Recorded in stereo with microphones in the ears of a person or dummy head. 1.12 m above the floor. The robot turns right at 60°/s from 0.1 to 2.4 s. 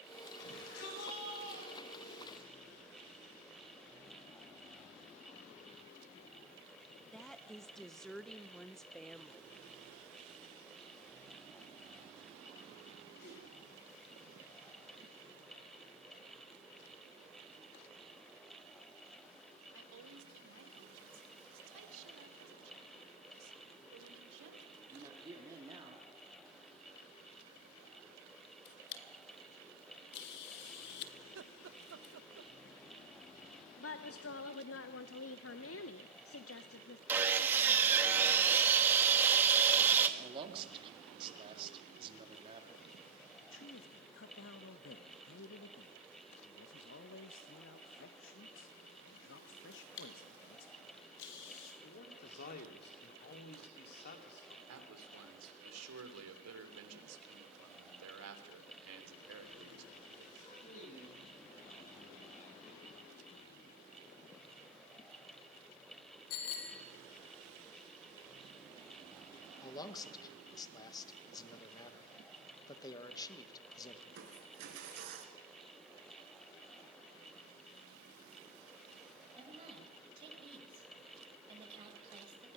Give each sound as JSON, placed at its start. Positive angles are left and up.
{"t": 0.4, "sound": "a shout", "azimuth_deg": 60, "distance_m": 9.0}
{"t": 7.1, "sound": "a woman speaking", "side_deg": 5, "distance_m": 0.7}
{"t": 13.2, "sound": "a whoosh", "side_deg": 55, "distance_m": 7.5}
{"t": 19.7, "sound": "a woman speaking", "side_deg": -70, "distance_m": 2.5}
{"t": 24.7, "sound": "a man speaking", "side_deg": -20, "distance_m": 3.0}
{"t": 28.6, "sound": "a camera shutter", "side_deg": 60, "distance_m": 1.5}
{"t": 31.2, "sound": "laughter", "side_deg": -60, "distance_m": 1.1}
{"t": 33.8, "sound": "a woman speaking", "side_deg": 60, "distance_m": 1.0}
{"t": 37.1, "sound": "sawing", "side_deg": -10, "distance_m": 1.9}
{"t": 40.2, "sound": "a man speaking", "side_deg": -25, "distance_m": 2.5}
{"t": 43.4, "sound": "a man speaking", "side_deg": 60, "distance_m": 1.3}
{"t": 49.7, "sound": "a camera shutter", "side_deg": 65, "distance_m": 3.0}
{"t": 51.8, "sound": "a man speaking", "side_deg": 50, "distance_m": 2.5}
{"t": 54.7, "sound": "a man speaking", "side_deg": -85, "distance_m": 3.0}
{"t": 60.3, "sound": "a man speaking", "side_deg": 45, "distance_m": 10.0}
{"t": 66.3, "sound": "a bicycle bell", "side_deg": 75, "distance_m": 3.0}
{"t": 69.6, "sound": "a man speaking", "side_deg": 20, "distance_m": 1.4}
{"t": 74.1, "sound": "crushing", "side_deg": -55, "distance_m": 4.0}
{"t": 79.3, "sound": "a woman speaking", "side_deg": -25, "distance_m": 5.5}